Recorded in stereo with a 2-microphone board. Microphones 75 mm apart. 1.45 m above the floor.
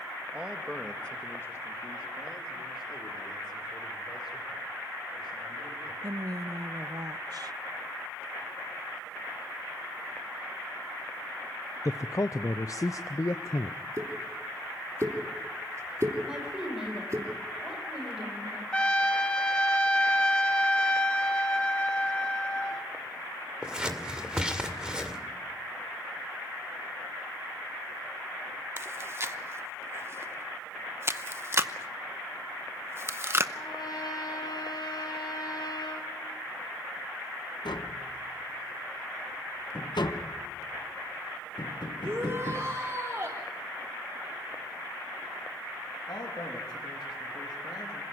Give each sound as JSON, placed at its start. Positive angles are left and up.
{"t": 0.3, "sound": "a man speaking", "side_deg": -20, "distance_m": 1.6}
{"t": 6.0, "sound": "a woman speaking", "side_deg": -60, "distance_m": 0.7}
{"t": 11.8, "sound": "a man speaking", "side_deg": 45, "distance_m": 0.6}
{"t": 14.0, "sound": "a pop", "side_deg": -40, "distance_m": 3.0}
{"t": 16.2, "sound": "a woman speaking", "side_deg": -10, "distance_m": 6.0}
{"t": 18.7, "sound": "a trumpet", "side_deg": 15, "distance_m": 1.5}
{"t": 23.6, "sound": "scissors", "side_deg": -10, "distance_m": 2.0}
{"t": 28.8, "sound": "chewing", "side_deg": -35, "distance_m": 0.8}
{"t": 33.5, "sound": "a trumpet", "side_deg": 65, "distance_m": 9.0}
{"t": 37.6, "sound": "tapping", "side_deg": 80, "distance_m": 1.1}
{"t": 42.0, "sound": "a shout", "side_deg": -35, "distance_m": 4.0}
{"t": 46.1, "sound": "a man speaking", "side_deg": 75, "distance_m": 3.0}